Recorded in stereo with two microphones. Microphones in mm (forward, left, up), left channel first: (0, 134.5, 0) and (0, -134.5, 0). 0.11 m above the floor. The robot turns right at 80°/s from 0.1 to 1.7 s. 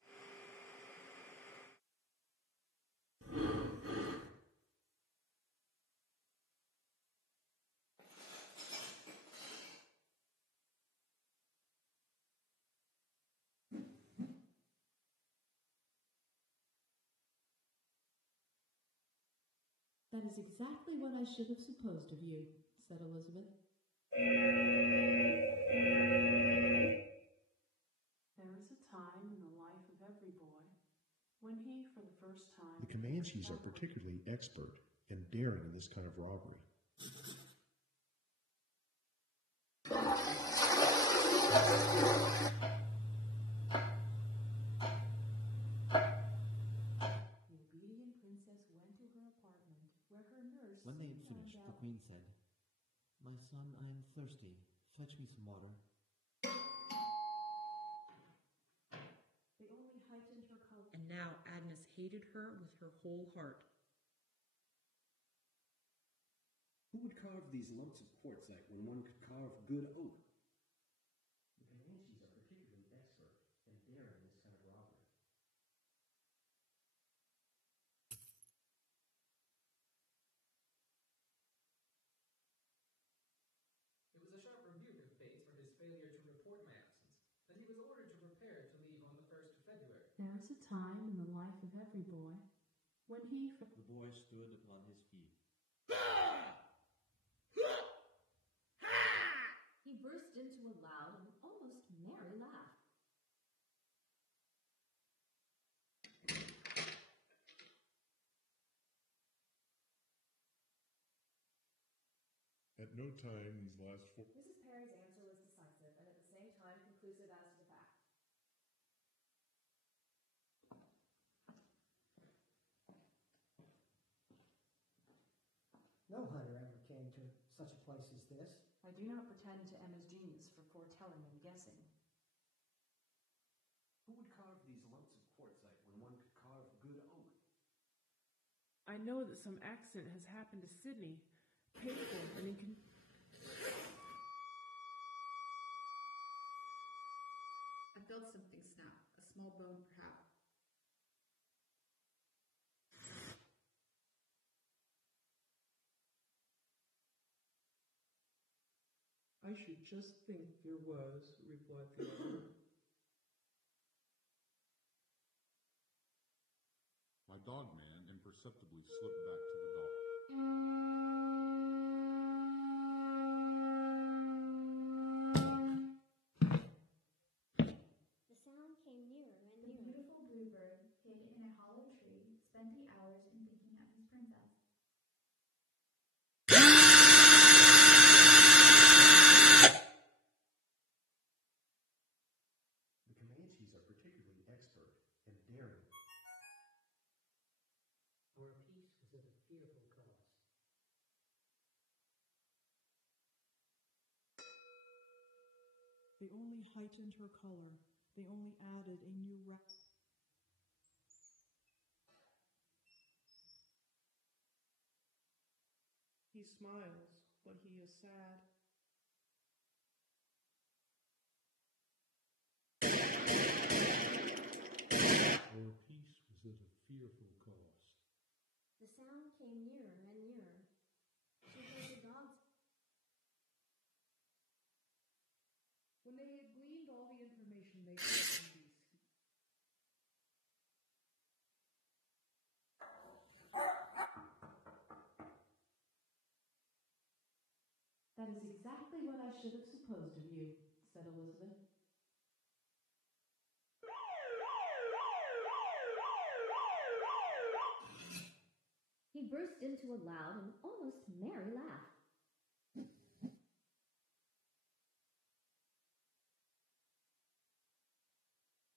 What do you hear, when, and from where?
3.2 s breathing: 55° right (ahead or behind), 2.5 m
8.0 s dishes clattering: 15° left (ahead or behind), 7.5 m
13.7 s a whoosh: 40° right (ahead or behind), 4 m
20.1 s a woman speaking: 20° right (ahead or behind), 2.0 m
24.1 s an alarm: 50° left (ahead or behind), 7.5 m
28.4 s a woman speaking: centre (ahead or behind), 9 m
32.8 s a man speaking: 25° right (ahead or behind), 1.3 m
37.0 s writing: 15° right (ahead or behind), 2 m
39.9 s a toilet flushing: 15° left (ahead or behind), 1.2 m
41.5 s ticking: 20° left (ahead or behind), 3.5 m
47.5 s a woman speaking: 10° right (ahead or behind), 5.5 m
50.8 s a man speaking: 20° right (ahead or behind), 1.6 m
56.4 s a doorbell: 40° left (ahead or behind), 4 m
58.1 s a microwave: 55° left (ahead or behind), 4.5 m
59.6 s a woman speaking: 20° right (ahead or behind), 6.5 m
60.9 s a woman speaking: 40° right (ahead or behind), 1.5 m
66.9 s a man speaking: 30° left (ahead or behind), 1.8 m
71.6 s a man speaking: 40° left (ahead or behind), 5 m
78.1 s a dropped coin: 70° right (ahead or behind), 0.6 m
84.1 s a man speaking: 55° left (ahead or behind), 6.5 m
90.2 s a woman speaking: 45° right (ahead or behind), 2 m
93.8 s a man speaking: 30° left (ahead or behind), 1.9 m
95.9 s a scream: 50° right (ahead or behind), 1.7 m
99.8 s a woman speaking: 55° right (ahead or behind), 4.5 m
106.0 s a door slam: 40° left (ahead or behind), 1.8 m
112.8 s a man speaking: 30° left (ahead or behind), 1.6 m
114.3 s a woman speaking: 15° right (ahead or behind), 5 m
120.6 s footsteps: 85° left, 1.9 m; by 126.6 s 10° left (ahead or behind), 5.5 m
126.1 s a man speaking: 20° left (ahead or behind), 6 m
128.8 s a woman speaking: 10° right (ahead or behind), 5 m
134.1 s a man speaking: 5° left (ahead or behind), 7 m
138.9 s a woman speaking: 5° left (ahead or behind), 1.4 m
141.8 s a zipper: 55° left (ahead or behind), 3 m
143.9 s a violin: centre (ahead or behind), 5.5 m
147.9 s a woman speaking: 50° left (ahead or behind), 2.5 m
152.9 s dripping: 10° left (ahead or behind), 1.1 m
159.4 s a woman speaking: 45° right (ahead or behind), 3 m
162.0 s a cough: 35° left (ahead or behind), 5.5 m
167.3 s a man speaking: 20° left (ahead or behind), 1.3 m
168.9 s a flute: 25° right (ahead or behind), 4 m
170.3 s a flute: 70° right (ahead or behind), 2 m
175.3 s footsteps: 50° left (ahead or behind), 1.5 m; by 177.7 s 40° left (ahead or behind), 1.0 m
178.3 s a woman speaking: 20° left (ahead or behind), 3 m
179.6 s a woman speaking: 50° left (ahead or behind), 9 m
186.5 s a drill: 5° right (ahead or behind), 0.6 m
193.1 s a man speaking: 30° right (ahead or behind), 6 m
195.9 s a ringtone: 60° left (ahead or behind), 2 m
198.3 s a man speaking: 50° right (ahead or behind), 7.5 m
204.4 s a bell: 45° right (ahead or behind), 4.5 m
206.2 s a woman speaking: 25° left (ahead or behind), 1.1 m
209.7 s a squeak: 65° right (ahead or behind), 3 m
216.3 s a woman speaking: 30° right (ahead or behind), 2.5 m
222.8 s a gunshot: 30° right (ahead or behind), 0.7 m
225.5 s a man speaking: 55° right (ahead or behind), 2.5 m
228.8 s a woman speaking: 35° right (ahead or behind), 4.5 m
231.4 s cutlery clinking: 25° left (ahead or behind), 9.5 m
236.1 s a woman speaking: 35° left (ahead or behind), 2 m
238.0 s tearing paper: 55° right (ahead or behind), 1.3 m
242.8 s a dog barking: 20° left (ahead or behind), 0.9 m
244.2 s knocking: 10° right (ahead or behind), 5 m
248.2 s a woman speaking: 5° right (ahead or behind), 5.5 m
253.8 s an alarm: 5° left (ahead or behind), 4.5 m
257.8 s cutlery clinking: 60° left (ahead or behind), 3 m
259.1 s a woman speaking: 5° right (ahead or behind), 2.0 m
262.8 s a whoosh: 35° right (ahead or behind), 0.8 m